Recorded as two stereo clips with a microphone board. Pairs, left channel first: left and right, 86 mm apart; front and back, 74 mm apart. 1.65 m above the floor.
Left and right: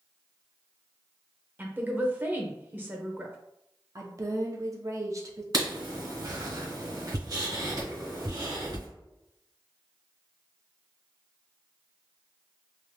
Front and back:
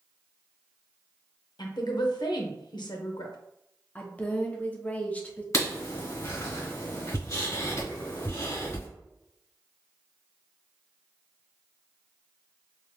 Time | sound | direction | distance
1.6 | a woman speaking | 25° right | 0.7 m
4.0 | a woman speaking | 65° right | 0.6 m
5.5 | writing | 50° right | 2.0 m